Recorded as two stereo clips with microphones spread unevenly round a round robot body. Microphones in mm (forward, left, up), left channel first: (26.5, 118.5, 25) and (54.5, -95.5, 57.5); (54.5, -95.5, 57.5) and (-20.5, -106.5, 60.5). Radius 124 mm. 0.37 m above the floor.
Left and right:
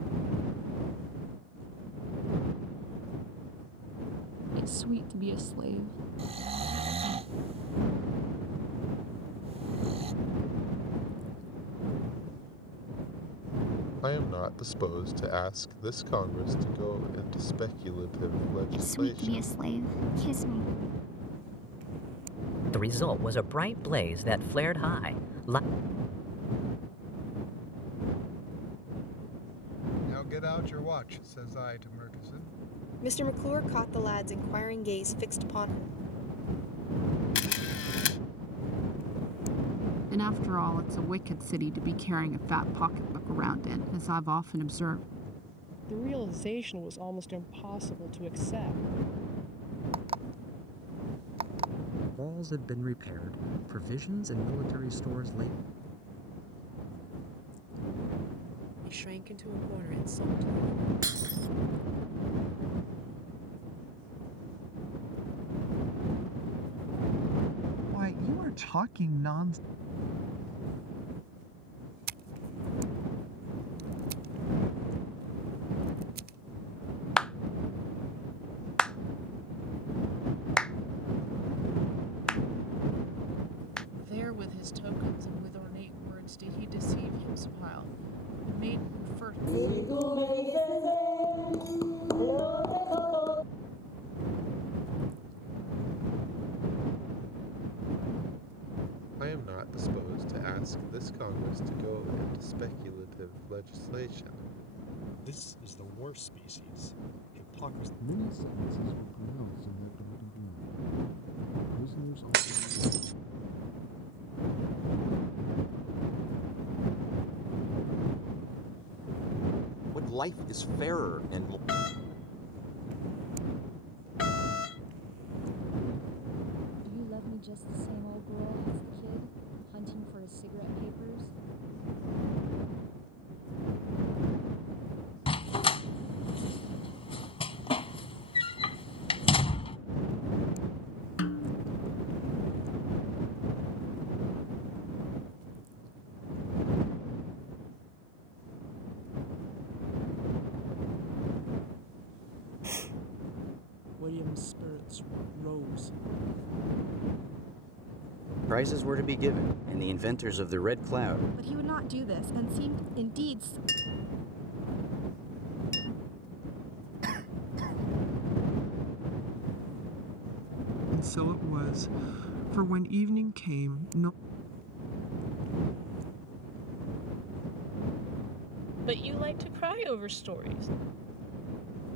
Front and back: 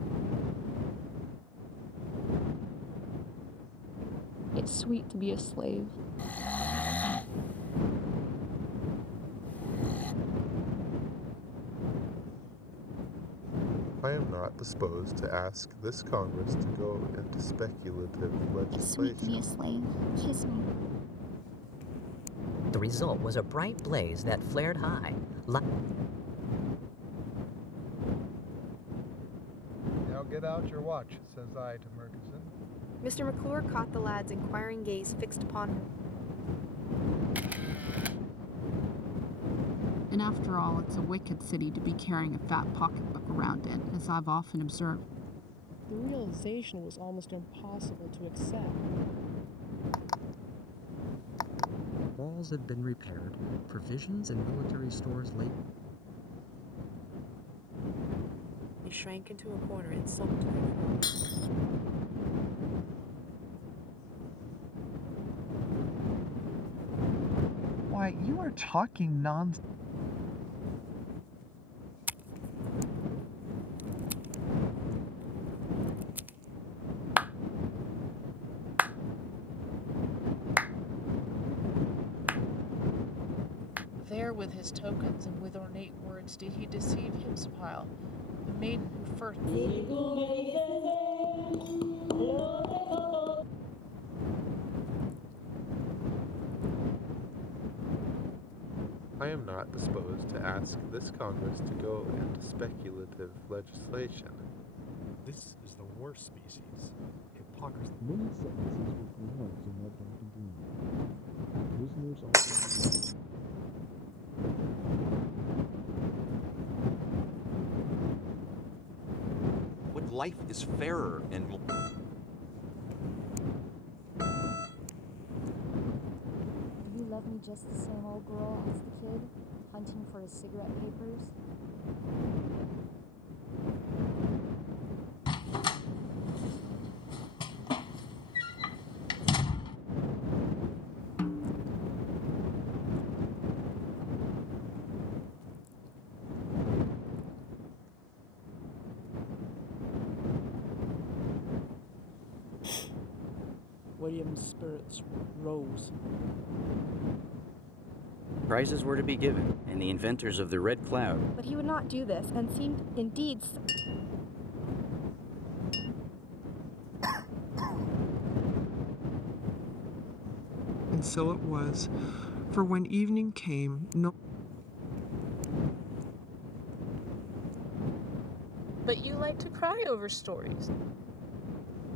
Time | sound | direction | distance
4.6 | a woman speaking | 70° right | ?
6.2 | snoring | 35° right | ?
14.0 | a man speaking | 155° left | ?
18.7 | a woman speaking | 175° right | ?
22.7 | a man speaking | 25° left | ?
30.1 | a man speaking | 115° left | ?
33.0 | a woman speaking | 70° left | ?
37.4 | a camera shutter | 115° left | ?
40.1 | a woman speaking | 10° right | ?
45.9 | a woman speaking | 5° left | ?
49.9 | an alarm clock | 20° right | ?
52.0 | a man speaking | 10° right | ?
58.9 | a woman speaking | 120° right | ?
61.0 | breaking glass | 10° right | ?
67.9 | a woman speaking | 100° right | ?
72.1 | scissors | 110° right | ?
77.2 | a clap | 155° left | ?
84.0 | a woman speaking | 95° right | ?
89.5 | laughter | 25° left | ?
99.2 | a man speaking | 115° right | ?
105.2 | a man speaking | 65° left | ?
108.0 | a man speaking | 100° left | ?
112.3 | breaking glass | 125° right | ?
120.0 | a man speaking | 85° left | ?
121.7 | a doorbell | 125° left | ?
126.8 | a woman speaking | 40° right | ?
135.3 | a dog barking | 30° left | ?
141.2 | a snare drum | 85° left | ?
152.6 | breathing | 5° right | ?
154.0 | a woman speaking | 60° right | ?
158.5 | a man speaking | 160° right | ?
161.4 | a woman speaking | 60° right | ?
163.7 | a clink | 20° left | ?
167.0 | a cough | 135° right | ?
170.9 | a woman speaking | 80° right | ?
178.8 | a woman speaking | 145° right | ?